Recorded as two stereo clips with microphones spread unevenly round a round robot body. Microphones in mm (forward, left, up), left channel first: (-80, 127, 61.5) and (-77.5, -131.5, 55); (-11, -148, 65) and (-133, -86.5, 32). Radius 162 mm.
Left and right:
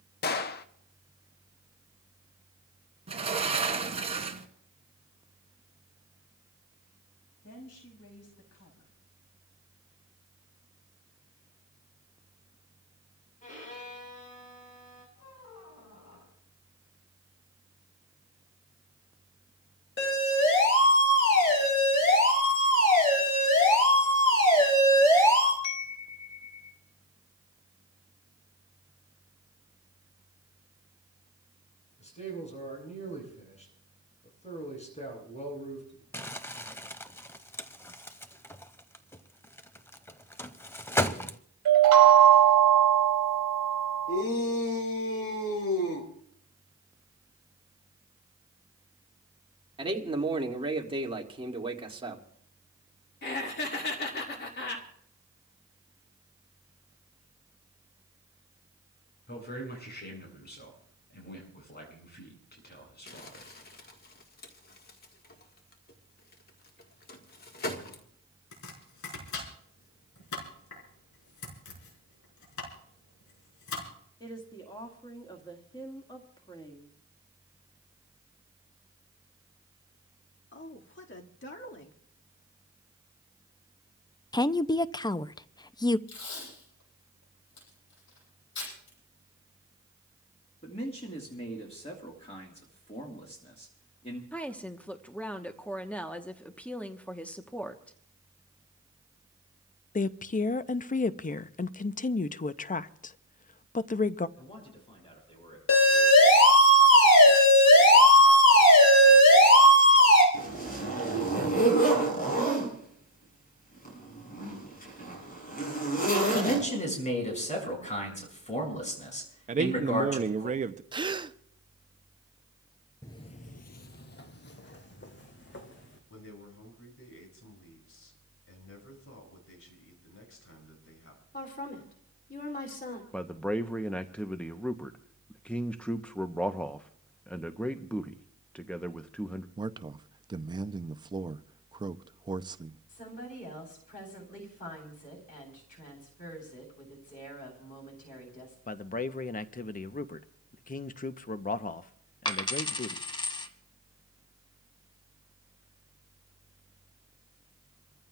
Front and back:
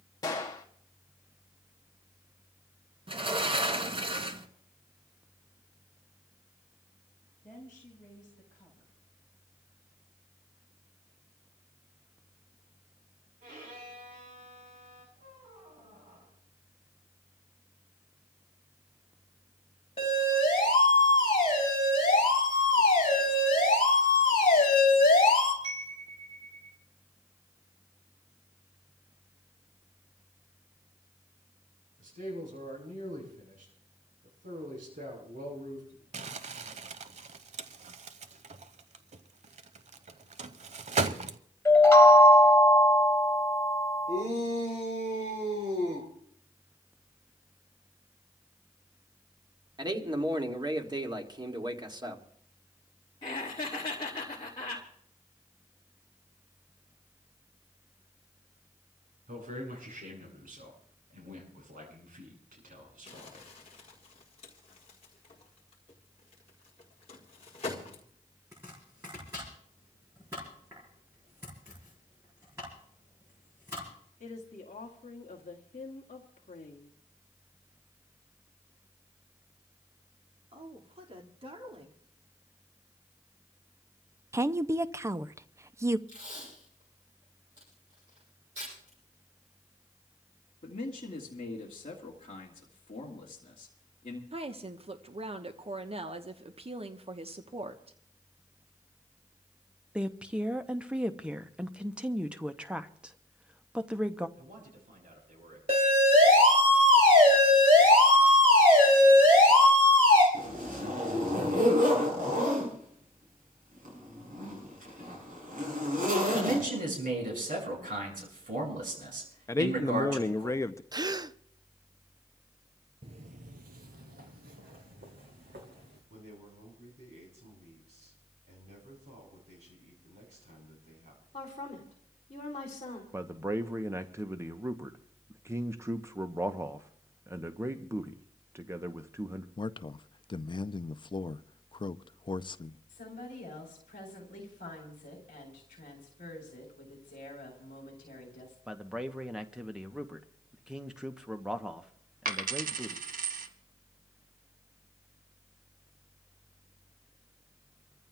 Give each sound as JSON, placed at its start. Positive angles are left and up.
{"t": 0.2, "sound": "a gunshot", "azimuth_deg": 45, "distance_m": 0.7}
{"t": 3.1, "sound": "a sliding door", "azimuth_deg": -155, "distance_m": 1.6}
{"t": 7.4, "sound": "a woman speaking", "azimuth_deg": 55, "distance_m": 6.0}
{"t": 13.4, "sound": "a violin", "azimuth_deg": 150, "distance_m": 7.0}
{"t": 15.2, "sound": "a squeak", "azimuth_deg": 100, "distance_m": 4.5}
{"t": 20.0, "sound": "a siren", "azimuth_deg": 40, "distance_m": 5.0}
{"t": 25.6, "sound": "a chime", "azimuth_deg": 95, "distance_m": 2.0}
{"t": 32.0, "sound": "a man speaking", "azimuth_deg": 155, "distance_m": 9.0}
{"t": 36.1, "sound": "crumpling", "azimuth_deg": 165, "distance_m": 0.6}
{"t": 41.6, "sound": "a chime", "azimuth_deg": -95, "distance_m": 1.2}
{"t": 44.1, "sound": "a shout", "azimuth_deg": 110, "distance_m": 3.5}
{"t": 49.8, "sound": "a man speaking", "azimuth_deg": -155, "distance_m": 2.0}
{"t": 53.2, "sound": "laughter", "azimuth_deg": 40, "distance_m": 1.9}
{"t": 59.3, "sound": "a man speaking", "azimuth_deg": 140, "distance_m": 8.5}
{"t": 63.1, "sound": "crumpling", "azimuth_deg": 35, "distance_m": 1.5}
{"t": 68.5, "sound": "chopping", "azimuth_deg": 70, "distance_m": 4.5}
{"t": 74.2, "sound": "a woman speaking", "azimuth_deg": 15, "distance_m": 1.6}
{"t": 80.5, "sound": "a woman speaking", "azimuth_deg": 125, "distance_m": 1.8}
{"t": 84.3, "sound": "a woman speaking", "azimuth_deg": 155, "distance_m": 0.5}
{"t": 86.1, "sound": "tape being pulled", "azimuth_deg": 95, "distance_m": 10.0}
{"t": 90.6, "sound": "a man speaking", "azimuth_deg": 25, "distance_m": 1.5}
{"t": 94.3, "sound": "a woman speaking", "azimuth_deg": 175, "distance_m": 1.1}
{"t": 100.0, "sound": "a woman speaking", "azimuth_deg": 110, "distance_m": 0.6}
{"t": 104.4, "sound": "a man speaking", "azimuth_deg": 160, "distance_m": 7.5}
{"t": 105.7, "sound": "a siren", "azimuth_deg": 110, "distance_m": 4.0}
{"t": 110.3, "sound": "a zipper", "azimuth_deg": 145, "distance_m": 8.5}
{"t": 116.3, "sound": "a man speaking", "azimuth_deg": 150, "distance_m": 6.0}
{"t": 119.5, "sound": "a man speaking", "azimuth_deg": -100, "distance_m": 0.6}
{"t": 120.9, "sound": "a gasp", "azimuth_deg": -160, "distance_m": 0.7}
{"t": 123.0, "sound": "footsteps", "azimuth_deg": 155, "distance_m": 0.7}
{"t": 126.1, "sound": "a man speaking", "azimuth_deg": 120, "distance_m": 5.0}
{"t": 131.3, "sound": "a woman speaking", "azimuth_deg": 30, "distance_m": 2.5}
{"t": 133.1, "sound": "a man speaking", "azimuth_deg": 175, "distance_m": 0.8}
{"t": 139.6, "sound": "a man speaking", "azimuth_deg": -55, "distance_m": 0.5}
{"t": 142.9, "sound": "a woman speaking", "azimuth_deg": 25, "distance_m": 3.5}
{"t": 148.7, "sound": "a man speaking", "azimuth_deg": 100, "distance_m": 0.7}
{"t": 152.2, "sound": "a dropped coin", "azimuth_deg": 160, "distance_m": 1.2}